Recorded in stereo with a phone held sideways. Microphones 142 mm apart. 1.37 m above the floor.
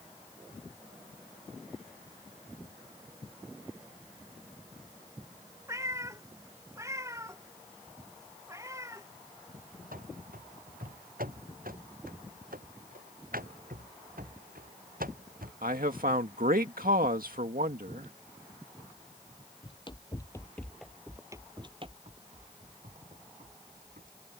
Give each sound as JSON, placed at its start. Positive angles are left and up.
{"t": 5.7, "sound": "a cat meowing", "side_deg": -20}
{"t": 9.9, "sound": "running footsteps", "side_deg": -80}
{"t": 15.6, "sound": "a man speaking", "side_deg": -85}
{"t": 19.6, "sound": "running footsteps", "side_deg": 40}